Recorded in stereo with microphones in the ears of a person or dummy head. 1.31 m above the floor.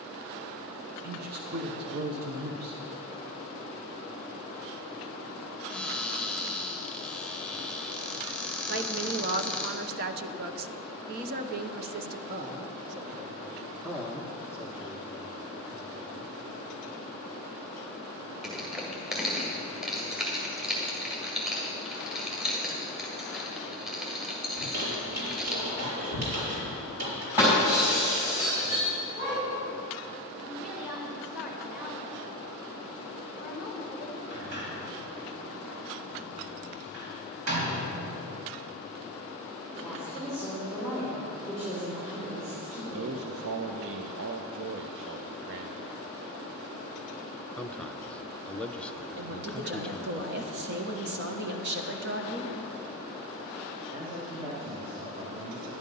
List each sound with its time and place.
1.0 s a man speaking: 45° right (ahead or behind), 0.7 m
5.7 s a cupboard door: 5° left (ahead or behind), 1.1 m
8.7 s a woman speaking: 45° right (ahead or behind), 0.6 m
12.3 s a man speaking: 35° right (ahead or behind), 1.2 m
13.8 s a man speaking: 15° right (ahead or behind), 1.1 m
18.4 s crushing: 5° right (ahead or behind), 1.7 m
24.6 s a squeak: 80° right, 5 m
27.4 s breaking glass: 15° right (ahead or behind), 5 m
30.4 s a woman speaking: 5° right (ahead or behind), 1.4 m
34.3 s a sliding door: 75° right (ahead or behind), 3.5 m
39.7 s a woman speaking: 30° right (ahead or behind), 4.5 m
42.9 s a man speaking: 65° right (ahead or behind), 0.6 m
47.6 s a man speaking: 10° left (ahead or behind), 0.6 m
49.2 s a woman speaking: 55° right (ahead or behind), 1.1 m
53.9 s a man speaking: 30° right (ahead or behind), 1.2 m